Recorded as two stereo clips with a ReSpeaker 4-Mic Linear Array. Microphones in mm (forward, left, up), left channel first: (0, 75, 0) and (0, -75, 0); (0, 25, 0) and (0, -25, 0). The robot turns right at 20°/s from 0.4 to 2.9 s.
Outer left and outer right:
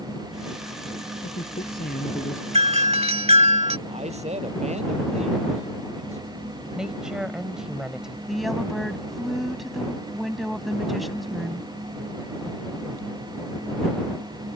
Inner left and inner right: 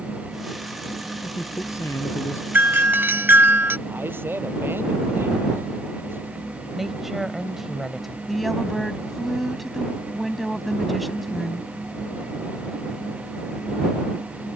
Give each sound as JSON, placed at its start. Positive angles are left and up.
{"t": 1.2, "sound": "a man speaking", "side_deg": 75}
{"t": 2.5, "sound": "a doorbell", "side_deg": -40}
{"t": 3.9, "sound": "a man speaking", "side_deg": -45}
{"t": 6.8, "sound": "a woman speaking", "side_deg": -5}
{"t": 8.3, "sound": "a woman speaking", "side_deg": 0}